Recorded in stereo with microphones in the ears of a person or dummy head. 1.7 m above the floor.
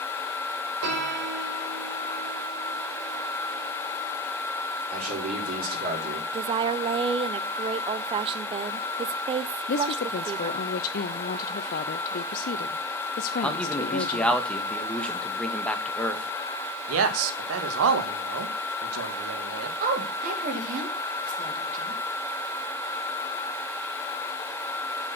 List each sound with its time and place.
0.8 s a piano: 70° right (ahead or behind), 5 m
4.9 s a man speaking: 50° right (ahead or behind), 4.5 m
6.3 s a woman speaking: 25° right (ahead or behind), 0.5 m
9.7 s a woman speaking: 50° left (ahead or behind), 0.6 m
13.4 s a man speaking: 5° left (ahead or behind), 1.8 m
16.9 s a man speaking: 80° right, 1.8 m
19.8 s a woman speaking: 40° right (ahead or behind), 3.5 m